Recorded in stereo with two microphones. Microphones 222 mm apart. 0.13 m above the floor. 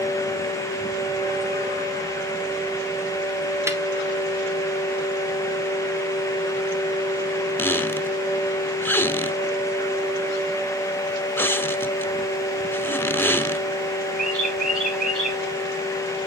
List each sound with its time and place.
3.7 s a snare drum: 10° right (ahead or behind), 1.0 m
7.6 s a squeak: 10° left (ahead or behind), 0.6 m
14.2 s a bird: 45° right (ahead or behind), 2.5 m